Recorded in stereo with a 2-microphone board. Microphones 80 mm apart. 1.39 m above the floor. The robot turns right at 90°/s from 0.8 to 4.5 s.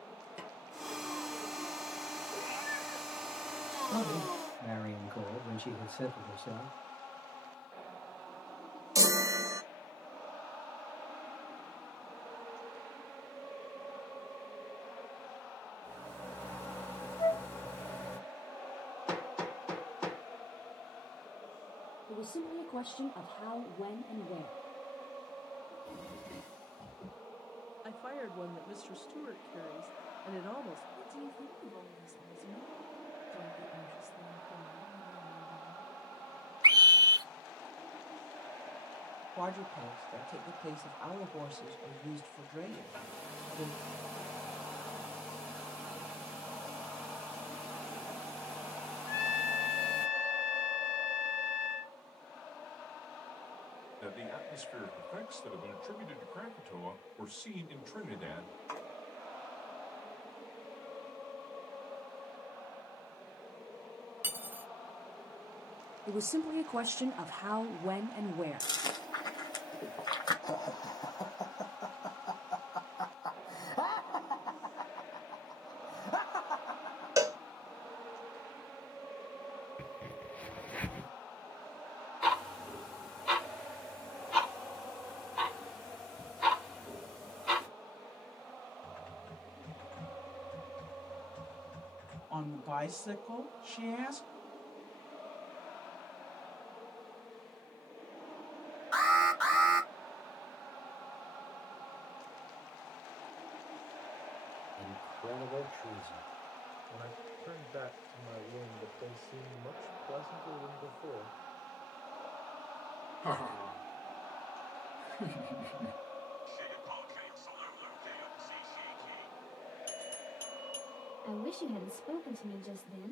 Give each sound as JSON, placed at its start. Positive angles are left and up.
{"t": 0.4, "sound": "a snare drum", "side_deg": -15, "distance_m": 1.0}
{"t": 2.3, "sound": "a cat meowing", "azimuth_deg": -50, "distance_m": 2.0}
{"t": 3.9, "sound": "a man speaking", "azimuth_deg": 105, "distance_m": 1.4}
{"t": 8.9, "sound": "a chime", "side_deg": -45, "distance_m": 0.5}
{"t": 15.8, "sound": "a rattle", "side_deg": 25, "distance_m": 2.5}
{"t": 17.2, "sound": "a flute", "side_deg": 70, "distance_m": 0.5}
{"t": 19.1, "sound": "hammering", "side_deg": 10, "distance_m": 1.9}
{"t": 22.1, "sound": "a woman speaking", "side_deg": 80, "distance_m": 0.8}
{"t": 25.7, "sound": "a drawer", "side_deg": 15, "distance_m": 3.5}
{"t": 27.8, "sound": "a woman speaking", "side_deg": -5, "distance_m": 0.7}
{"t": 30.9, "sound": "a woman speaking", "side_deg": 35, "distance_m": 3.0}
{"t": 36.6, "sound": "a scream", "side_deg": -55, "distance_m": 0.9}
{"t": 39.4, "sound": "a woman speaking", "side_deg": -10, "distance_m": 1.6}
{"t": 42.7, "sound": "a hair dryer", "side_deg": 15, "distance_m": 4.0}
{"t": 49.1, "sound": "a trumpet", "side_deg": 30, "distance_m": 3.0}
{"t": 54.0, "sound": "a man speaking", "side_deg": 5, "distance_m": 2.5}
{"t": 58.7, "sound": "a splash", "side_deg": 35, "distance_m": 2.0}
{"t": 64.2, "sound": "cutlery clinking", "side_deg": -25, "distance_m": 0.6}
{"t": 66.1, "sound": "a woman speaking", "side_deg": -35, "distance_m": 0.8}
{"t": 68.6, "sound": "chewing", "side_deg": 60, "distance_m": 1.0}
{"t": 70.4, "sound": "laughter", "side_deg": 55, "distance_m": 0.7}
{"t": 77.2, "sound": "a cowbell", "side_deg": -40, "distance_m": 0.8}
{"t": 79.8, "sound": "a crack", "side_deg": 15, "distance_m": 0.5}
{"t": 82.2, "sound": "ticking", "side_deg": 0, "distance_m": 2.0}
{"t": 88.8, "sound": "typing on a keyboard", "side_deg": 15, "distance_m": 3.5}
{"t": 92.3, "sound": "a woman speaking", "side_deg": -5, "distance_m": 2.0}
{"t": 98.9, "sound": "an alarm", "side_deg": 15, "distance_m": 4.0}
{"t": 104.8, "sound": "a man speaking", "side_deg": 20, "distance_m": 3.0}
{"t": 106.9, "sound": "a man speaking", "side_deg": -40, "distance_m": 1.5}
{"t": 113.2, "sound": "laughter", "side_deg": 25, "distance_m": 1.9}
{"t": 116.5, "sound": "whispering", "side_deg": -50, "distance_m": 1.4}
{"t": 119.9, "sound": "a bell", "side_deg": 25, "distance_m": 3.0}
{"t": 121.2, "sound": "a woman speaking", "side_deg": 15, "distance_m": 2.5}